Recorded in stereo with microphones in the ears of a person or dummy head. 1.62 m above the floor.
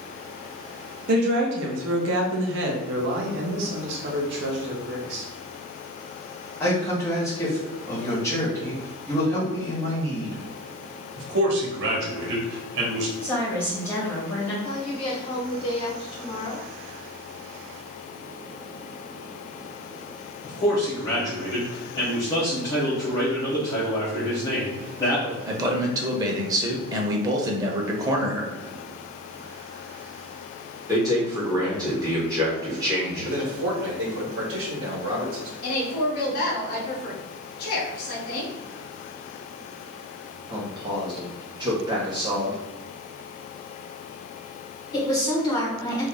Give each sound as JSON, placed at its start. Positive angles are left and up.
{"t": 1.1, "sound": "a woman speaking", "side_deg": -55, "distance_m": 0.9}
{"t": 2.9, "sound": "a man speaking", "side_deg": -65, "distance_m": 1.0}
{"t": 6.6, "sound": "a man speaking", "side_deg": 10, "distance_m": 1.9}
{"t": 11.2, "sound": "a man speaking", "side_deg": -65, "distance_m": 1.1}
{"t": 13.2, "sound": "a woman speaking", "side_deg": 10, "distance_m": 1.9}
{"t": 14.6, "sound": "a woman speaking", "side_deg": 25, "distance_m": 1.3}
{"t": 20.4, "sound": "a man speaking", "side_deg": 20, "distance_m": 1.1}
{"t": 25.5, "sound": "a man speaking", "side_deg": -20, "distance_m": 0.8}
{"t": 30.9, "sound": "a man speaking", "side_deg": -25, "distance_m": 1.6}
{"t": 33.2, "sound": "a man speaking", "side_deg": -70, "distance_m": 1.1}
{"t": 35.6, "sound": "a woman speaking", "side_deg": 55, "distance_m": 1.1}
{"t": 40.5, "sound": "a man speaking", "side_deg": -30, "distance_m": 1.3}
{"t": 44.9, "sound": "a woman speaking", "side_deg": 15, "distance_m": 1.4}